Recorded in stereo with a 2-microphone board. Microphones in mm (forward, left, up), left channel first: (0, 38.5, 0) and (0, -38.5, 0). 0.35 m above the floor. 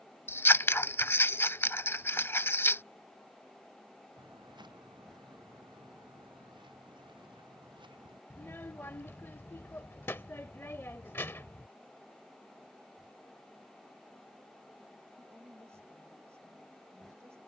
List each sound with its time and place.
0.3 s scissors: 30° left (ahead or behind)
4.2 s footsteps: 70° right (ahead or behind); by 8.2 s 85° right
8.3 s a child speaking: 30° left (ahead or behind)
15.2 s a woman speaking: 30° right (ahead or behind)